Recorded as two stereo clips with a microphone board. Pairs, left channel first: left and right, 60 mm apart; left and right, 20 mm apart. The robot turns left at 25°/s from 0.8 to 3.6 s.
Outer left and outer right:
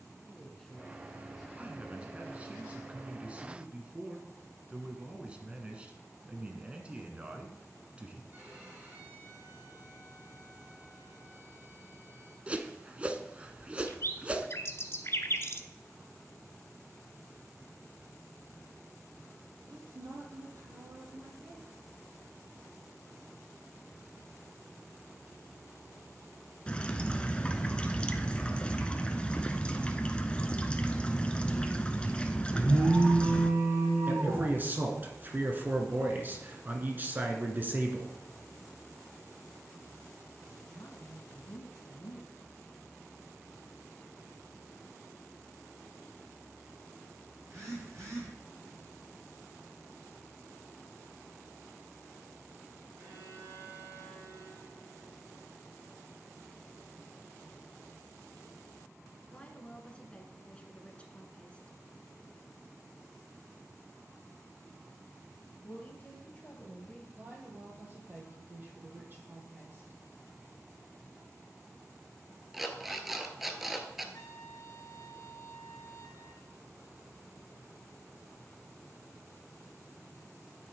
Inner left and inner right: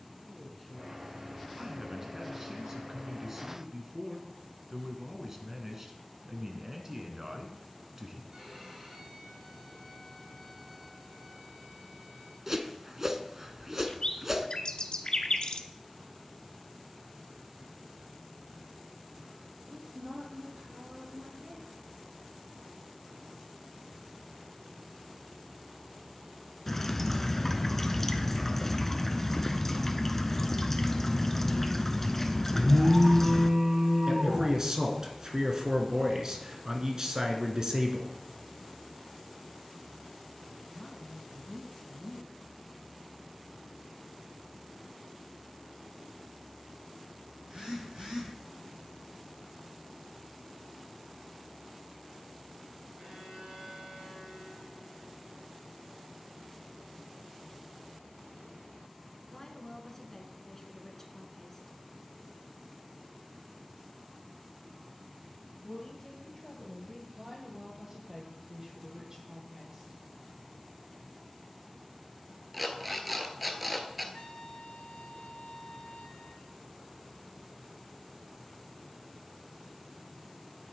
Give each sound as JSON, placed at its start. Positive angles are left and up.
{"t": 0.2, "sound": "a man speaking", "azimuth_deg": 15, "distance_m": 1.2}
{"t": 1.6, "sound": "a man speaking", "side_deg": -25, "distance_m": 1.3}
{"t": 8.3, "sound": "a violin", "side_deg": -30, "distance_m": 5.5}
{"t": 12.5, "sound": "a whoosh", "side_deg": -20, "distance_m": 0.6}
{"t": 13.8, "sound": "a bird", "side_deg": 50, "distance_m": 0.7}
{"t": 19.7, "sound": "a woman speaking", "side_deg": -75, "distance_m": 4.5}
{"t": 26.7, "sound": "dripping", "side_deg": 20, "distance_m": 0.7}
{"t": 32.5, "sound": "an alarm", "side_deg": -75, "distance_m": 4.5}
{"t": 34.1, "sound": "a man speaking", "side_deg": -35, "distance_m": 1.6}
{"t": 40.7, "sound": "a woman speaking", "side_deg": 60, "distance_m": 4.0}
{"t": 47.4, "sound": "a phone buzzing", "side_deg": -55, "distance_m": 3.5}
{"t": 53.0, "sound": "a violin", "side_deg": -75, "distance_m": 4.5}
{"t": 59.3, "sound": "a woman speaking", "side_deg": 20, "distance_m": 1.3}
{"t": 65.6, "sound": "a woman speaking", "side_deg": 25, "distance_m": 3.0}
{"t": 67.2, "sound": "a woman speaking", "side_deg": -40, "distance_m": 3.5}
{"t": 72.5, "sound": "an alarm clock", "side_deg": -5, "distance_m": 1.0}
{"t": 74.1, "sound": "a trumpet", "side_deg": 85, "distance_m": 1.5}